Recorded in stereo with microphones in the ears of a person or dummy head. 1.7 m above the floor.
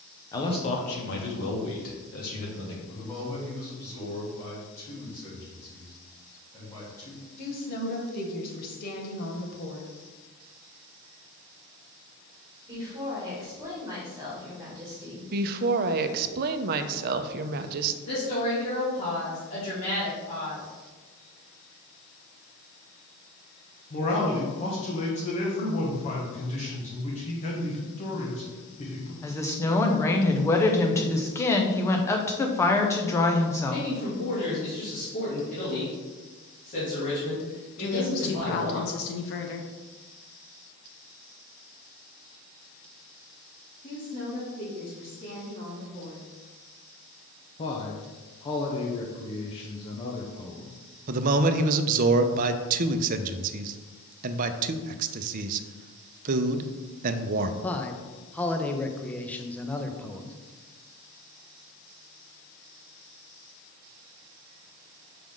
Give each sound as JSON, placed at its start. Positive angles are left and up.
{"t": 0.3, "sound": "a man speaking", "side_deg": 20, "distance_m": 1.2}
{"t": 2.9, "sound": "a man speaking", "side_deg": 20, "distance_m": 3.0}
{"t": 7.4, "sound": "a woman speaking", "side_deg": 55, "distance_m": 1.6}
{"t": 12.7, "sound": "a woman speaking", "side_deg": -20, "distance_m": 2.5}
{"t": 15.3, "sound": "a woman speaking", "side_deg": -55, "distance_m": 0.6}
{"t": 18.1, "sound": "a woman speaking", "side_deg": 40, "distance_m": 2.0}
{"t": 23.9, "sound": "a man speaking", "side_deg": 40, "distance_m": 1.5}
{"t": 29.2, "sound": "a woman speaking", "side_deg": 15, "distance_m": 0.9}
{"t": 33.7, "sound": "a man speaking", "side_deg": 45, "distance_m": 2.5}
{"t": 37.8, "sound": "a woman speaking", "side_deg": 55, "distance_m": 1.0}
{"t": 43.8, "sound": "a woman speaking", "side_deg": 20, "distance_m": 3.0}
{"t": 47.6, "sound": "a man speaking", "side_deg": 30, "distance_m": 0.7}
{"t": 51.1, "sound": "a man speaking", "side_deg": -50, "distance_m": 0.6}
{"t": 57.6, "sound": "a man speaking", "side_deg": 10, "distance_m": 0.5}